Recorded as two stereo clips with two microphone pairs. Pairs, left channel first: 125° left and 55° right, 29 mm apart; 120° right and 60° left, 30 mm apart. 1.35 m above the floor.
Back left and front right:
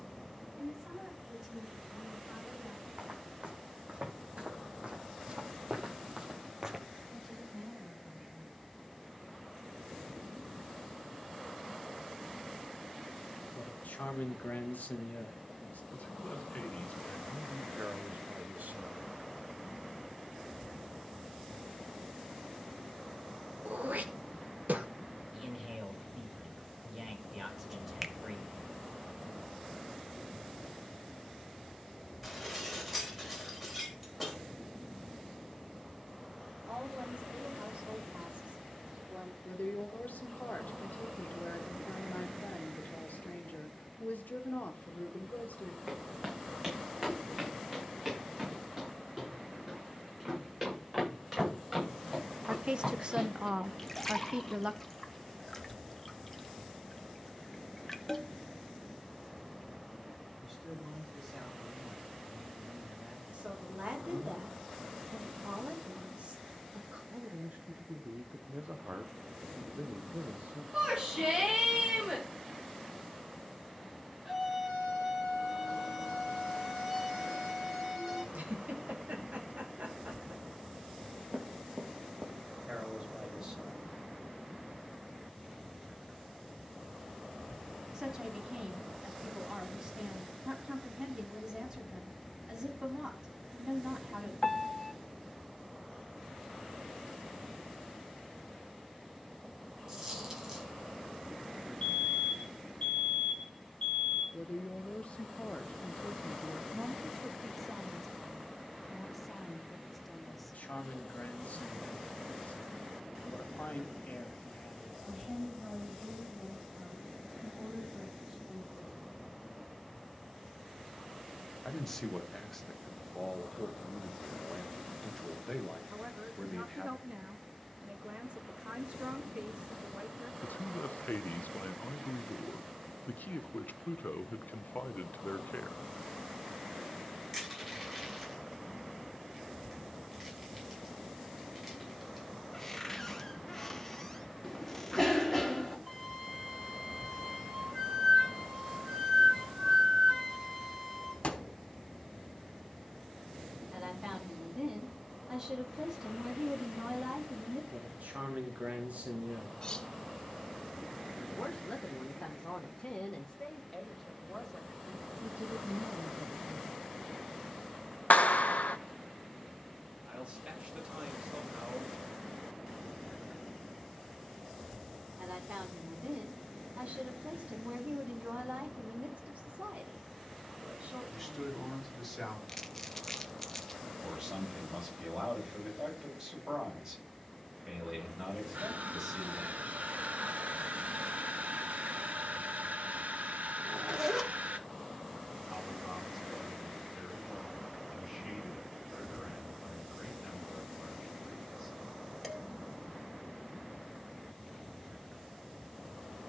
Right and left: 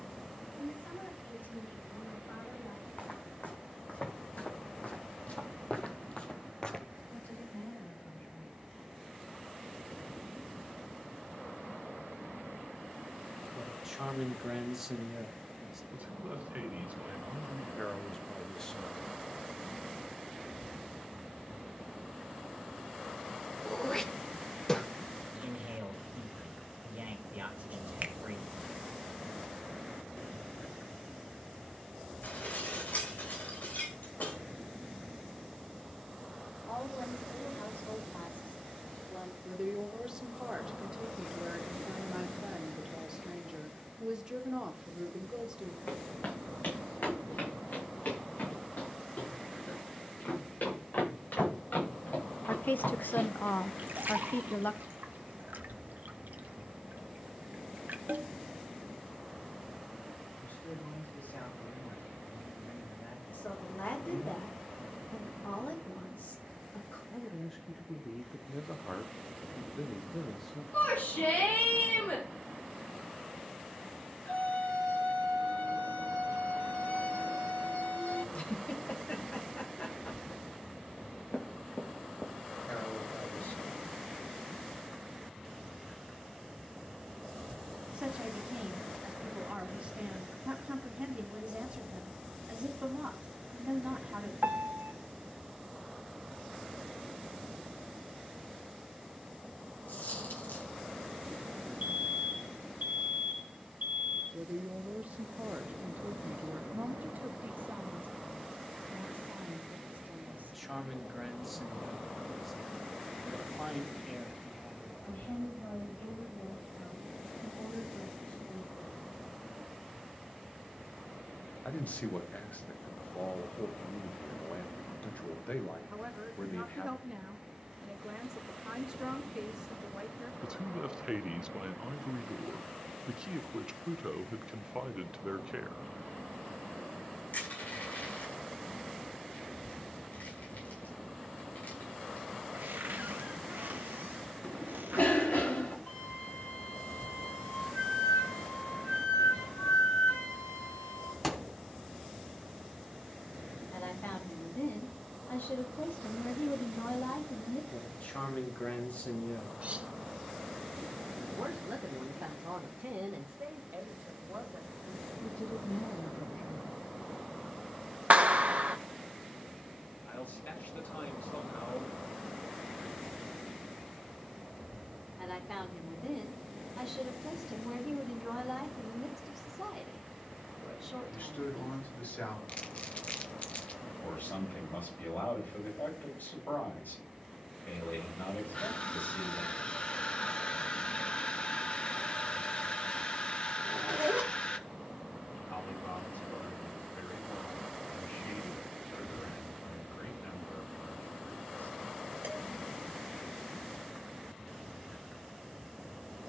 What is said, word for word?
In the summer of eighteen eighty, my father left the country. What didn't matter in the country? What a charming Grand Seigneur. eighties. Harold was probably his son. Inhale deeply. Yank the oxygen tank free. All one's little household tasks. One, whether your horse and cart can take me to where I can find my friend, the tall stranger, who has driven off with Reuben Goldstein. Our pace took sudden awe. Our feet reluctant. We stood going to the south of England. Remember that? So the lad did that, and all at once, a I would ask you to believe that he has a heart and very, very soon. For shame! Harold was by his side. Such I became, as people are who stand, not comprehending what is answered them, as if bemocked, and know not how to... Whether your horse and cart can take me to where... Moments of deep silence followed. More sound filled the stillness. What a charming Grand Seigneur. What a fine air he had. And handed by a very white hound, an ordered breakfast forthwith. I didn't see what accident could befall a whole community in the land of perpetual daylight. However, it could not be helped now, and a glance at the kind, strong face of the white-haired... The two left Hades by an ivory door, the key of which Pluto had confided to their care. Had I found him within, I should have placed him where he would enjoy life in the midst. What a charming Grand Seigneur. The worst looking one comes home at ten and stays ever so was at ten. What did it matter about him? I'll snatch the time somehow. Had I found him within, I should have placed him where he would enjoy life in the midst of society. For a short time. We stood on to the south. Or something must be allowed for the effect of surprise. Bailey had not expected to see them. Holly Robin's garden was very long and shaded at the further end by a great number of large trees.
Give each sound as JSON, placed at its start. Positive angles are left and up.
{"t": 0.6, "sound": "a woman speaking", "azimuth_deg": -125, "distance_m": 9.0}
{"t": 3.0, "sound": "footsteps", "azimuth_deg": -90, "distance_m": 4.0}
{"t": 7.1, "sound": "a woman speaking", "azimuth_deg": -145, "distance_m": 4.5}
{"t": 13.6, "sound": "a man speaking", "azimuth_deg": 140, "distance_m": 1.2}
{"t": 15.9, "sound": "a man speaking", "azimuth_deg": 90, "distance_m": 2.0}
{"t": 17.8, "sound": "a man speaking", "azimuth_deg": -50, "distance_m": 1.2}
{"t": 23.6, "sound": "throat clearing", "azimuth_deg": -50, "distance_m": 1.2}
{"t": 25.3, "sound": "a man speaking", "azimuth_deg": 20, "distance_m": 2.5}
{"t": 28.0, "sound": "a finger snap", "azimuth_deg": 30, "distance_m": 1.0}
{"t": 32.2, "sound": "dishes clattering", "azimuth_deg": -140, "distance_m": 4.0}
{"t": 36.7, "sound": "a woman speaking", "azimuth_deg": -95, "distance_m": 2.5}
{"t": 39.5, "sound": "a woman speaking", "azimuth_deg": 125, "distance_m": 1.6}
{"t": 45.9, "sound": "footsteps", "azimuth_deg": -125, "distance_m": 5.0}
{"t": 52.5, "sound": "a woman speaking", "azimuth_deg": -110, "distance_m": 0.6}
{"t": 53.8, "sound": "a splash", "azimuth_deg": 45, "distance_m": 0.9}
{"t": 60.4, "sound": "a man speaking", "azimuth_deg": -130, "distance_m": 9.0}
{"t": 63.3, "sound": "a woman speaking", "azimuth_deg": -100, "distance_m": 3.0}
{"t": 67.1, "sound": "a man speaking", "azimuth_deg": -40, "distance_m": 0.8}
{"t": 70.7, "sound": "a shout", "azimuth_deg": -120, "distance_m": 6.5}
{"t": 74.2, "sound": "a scream", "azimuth_deg": -135, "distance_m": 7.0}
{"t": 78.3, "sound": "a giggle", "azimuth_deg": -75, "distance_m": 2.0}
{"t": 81.0, "sound": "knocking", "azimuth_deg": -90, "distance_m": 2.5}
{"t": 82.7, "sound": "a man speaking", "azimuth_deg": -115, "distance_m": 6.0}
{"t": 87.9, "sound": "a woman speaking", "azimuth_deg": 10, "distance_m": 3.0}
{"t": 94.4, "sound": "a piano", "azimuth_deg": 60, "distance_m": 1.1}
{"t": 99.9, "sound": "a dropped coin", "azimuth_deg": -125, "distance_m": 3.5}
{"t": 101.8, "sound": "a fire alarm", "azimuth_deg": 80, "distance_m": 2.0}
{"t": 104.3, "sound": "a woman speaking", "azimuth_deg": 90, "distance_m": 0.5}
{"t": 106.7, "sound": "a woman speaking", "azimuth_deg": 40, "distance_m": 1.1}
{"t": 110.2, "sound": "a man speaking", "azimuth_deg": 150, "distance_m": 1.8}
{"t": 115.0, "sound": "a woman speaking", "azimuth_deg": -135, "distance_m": 6.5}
{"t": 121.7, "sound": "a man speaking", "azimuth_deg": -155, "distance_m": 1.4}
{"t": 125.9, "sound": "a woman speaking", "azimuth_deg": -10, "distance_m": 0.8}
{"t": 130.4, "sound": "a man speaking", "azimuth_deg": 120, "distance_m": 0.6}
{"t": 137.3, "sound": "crushing", "azimuth_deg": -140, "distance_m": 6.0}
{"t": 142.5, "sound": "a cupboard door", "azimuth_deg": 50, "distance_m": 0.9}
{"t": 144.4, "sound": "a cough", "azimuth_deg": -150, "distance_m": 3.0}
{"t": 145.9, "sound": "a flute", "azimuth_deg": -130, "distance_m": 4.5}
{"t": 151.2, "sound": "a thud", "azimuth_deg": 160, "distance_m": 1.3}
{"t": 153.7, "sound": "a woman speaking", "azimuth_deg": -120, "distance_m": 2.5}
{"t": 157.7, "sound": "a man speaking", "azimuth_deg": -85, "distance_m": 1.6}
{"t": 159.6, "sound": "cutlery clinking", "azimuth_deg": 75, "distance_m": 0.6}
{"t": 161.3, "sound": "a woman speaking", "azimuth_deg": 70, "distance_m": 1.1}
{"t": 163.7, "sound": "a woman speaking", "azimuth_deg": 45, "distance_m": 2.0}
{"t": 165.2, "sound": "a woman speaking", "azimuth_deg": -85, "distance_m": 1.9}
{"t": 168.1, "sound": "a clap", "azimuth_deg": 100, "distance_m": 0.8}
{"t": 170.1, "sound": "a man speaking", "azimuth_deg": -100, "distance_m": 3.0}
{"t": 175.2, "sound": "a woman speaking", "azimuth_deg": -25, "distance_m": 2.5}
{"t": 181.1, "sound": "a man speaking", "azimuth_deg": -140, "distance_m": 3.5}
{"t": 182.5, "sound": "crumpling", "azimuth_deg": -160, "distance_m": 0.9}
{"t": 183.8, "sound": "a man speaking", "azimuth_deg": -120, "distance_m": 6.5}
{"t": 188.5, "sound": "crushing", "azimuth_deg": -70, "distance_m": 0.7}
{"t": 193.6, "sound": "a zipper", "azimuth_deg": 20, "distance_m": 1.5}
{"t": 195.5, "sound": "a man speaking", "azimuth_deg": -135, "distance_m": 7.5}
{"t": 202.2, "sound": "dishes clattering", "azimuth_deg": 40, "distance_m": 2.0}